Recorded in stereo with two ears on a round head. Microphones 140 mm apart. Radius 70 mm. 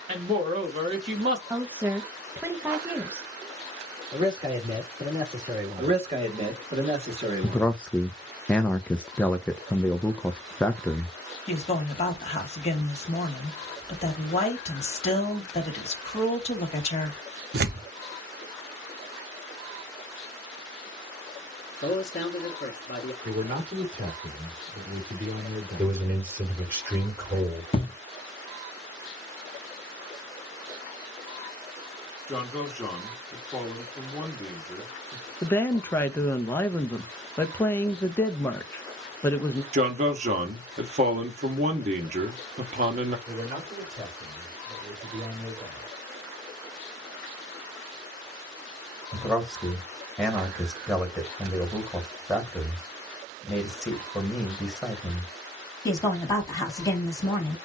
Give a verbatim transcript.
And moreover, if you must... Oh, sir, twenty-five years. A risk, I admit, but a necessary one. A risk, I admit, but a necessary one. Zborowski, anarchist delegate from the Obukhov factory. He's going about the house again this morning, but that white and still that it is cruel to look at her. So astounded at first by the... They were not to be captains, but were to be on their guard. There was an instant of extreme cold. Jean Valjean had fallen from one danger. The band tried to enliven them by playing the Dead March, but it was... Jean Valjean had fallen from one danger upon another. They were not to be captains, but were to be on their guard. Zborowski, anarchist delegate from the Obukhov factory, made a seat for me beside him. He's going about the house again this morning,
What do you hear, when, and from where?
0.1 s a woman speaking: 40° right (ahead or behind), 2.5 m
1.5 s a woman speaking: 15° right (ahead or behind), 0.8 m
4.1 s a man speaking: 25° right (ahead or behind), 2.5 m
5.8 s a man speaking: 35° right (ahead or behind), 1.7 m
7.4 s a man speaking: 5° left (ahead or behind), 0.5 m
11.5 s a woman speaking: 40° left (ahead or behind), 1.6 m
17.5 s tearing paper: 70° right (ahead or behind), 0.7 m
21.8 s a man speaking: 55° left (ahead or behind), 1.3 m
23.2 s a man speaking: 30° right (ahead or behind), 2.5 m
25.8 s a man speaking: 15° right (ahead or behind), 4 m
27.7 s an explosion: 35° left (ahead or behind), 0.9 m
32.3 s a man speaking: 5° left (ahead or behind), 1.3 m
35.4 s a woman speaking: 15° left (ahead or behind), 0.7 m
39.7 s a man speaking: 45° right (ahead or behind), 1.2 m
43.3 s a man speaking: 20° right (ahead or behind), 3 m
49.1 s a man speaking: 5° left (ahead or behind), 1.7 m
55.9 s a woman speaking: 20° left (ahead or behind), 1.7 m